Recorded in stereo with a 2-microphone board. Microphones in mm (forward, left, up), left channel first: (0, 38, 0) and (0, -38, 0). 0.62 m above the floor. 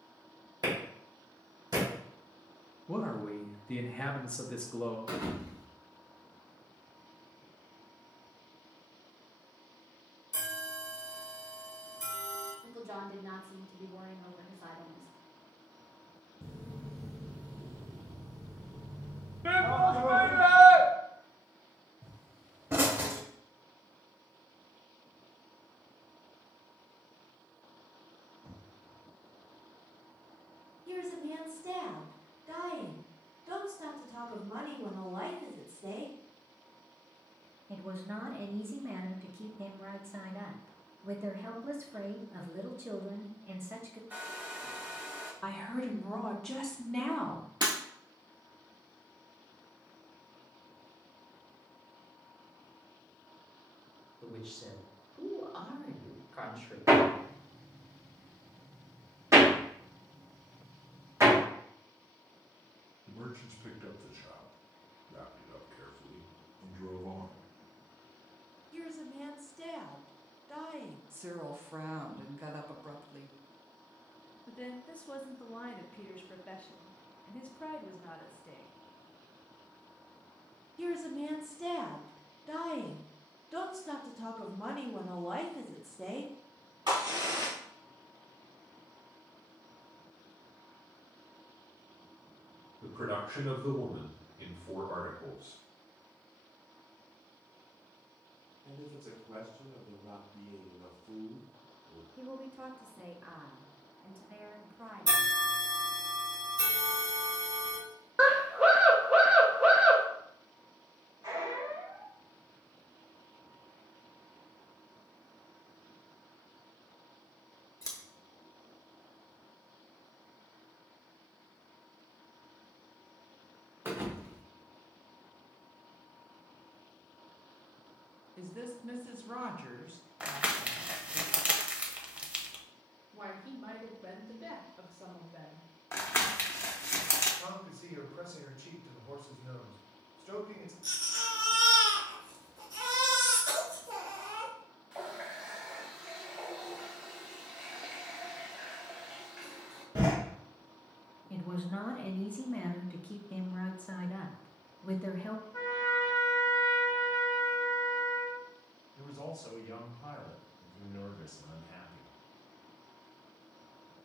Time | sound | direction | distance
0.6 | a clap | 70° right (ahead or behind) | 2.5 m
2.9 | a man speaking | 15° left (ahead or behind) | 0.6 m
5.1 | a thud | 75° right (ahead or behind) | 1.2 m
10.3 | a bell | 60° right (ahead or behind) | 1.5 m
12.6 | a woman speaking | 45° right (ahead or behind) | 1.5 m
16.4 | footsteps | 35° left (ahead or behind) | 0.8 m
19.4 | a shout | 25° right (ahead or behind) | 0.6 m
22.0 | a pop | 30° right (ahead or behind) | 0.5 m
28.4 | an explosion | 50° right (ahead or behind) | 1.9 m
30.9 | a woman speaking | 50° right (ahead or behind) | 1.7 m
37.7 | a woman speaking | 35° right (ahead or behind) | 0.8 m
44.1 | a hair dryer | 25° right (ahead or behind) | 0.8 m
45.4 | a woman speaking | 5° left (ahead or behind) | 1.0 m
47.6 | breaking glass | 75° right (ahead or behind) | 1.6 m
54.2 | a man speaking | 5° left (ahead or behind) | 1.1 m
56.9 | hammering | 40° right (ahead or behind) | 0.8 m
63.1 | a man speaking | 40° right (ahead or behind) | 1.6 m
68.7 | a woman speaking | 5° left (ahead or behind) | 0.6 m
71.1 | a woman speaking | 30° right (ahead or behind) | 0.7 m
74.5 | a woman speaking | 20° left (ahead or behind) | 0.5 m
80.8 | a woman speaking | centre (ahead or behind) | 0.6 m
86.9 | a crack | 85° right | 2 m
92.8 | a man speaking | 75° right (ahead or behind) | 2.5 m
98.6 | a man speaking | 65° right (ahead or behind) | 2.0 m
102.2 | a woman speaking | 25° right (ahead or behind) | 0.7 m
105.1 | a bell | 65° right (ahead or behind) | 2.5 m
108.2 | a scream | 20° right (ahead or behind) | 0.6 m
111.2 | a squeak | 75° right (ahead or behind) | 2 m
117.8 | scissors | 45° left (ahead or behind) | 1.0 m
123.8 | a thud | 30° right (ahead or behind) | 0.6 m
128.4 | a woman speaking | 25° right (ahead or behind) | 0.6 m
130.2 | crumpling | 15° right (ahead or behind) | 0.5 m
133.1 | a woman speaking | 35° right (ahead or behind) | 1.0 m
135.9 | crumpling | 30° left (ahead or behind) | 0.6 m
137.4 | a man speaking | 50° right (ahead or behind) | 1.9 m
140.8 | a baby crying | 70° right (ahead or behind) | 1.3 m
144.9 | a running tap | 15° right (ahead or behind) | 0.9 m
149.9 | a door slam | 65° right (ahead or behind) | 1.7 m
151.3 | a woman speaking | 20° left (ahead or behind) | 0.6 m
155.5 | a trumpet | 45° left (ahead or behind) | 0.7 m
158.9 | a man speaking | 50° left (ahead or behind) | 1.1 m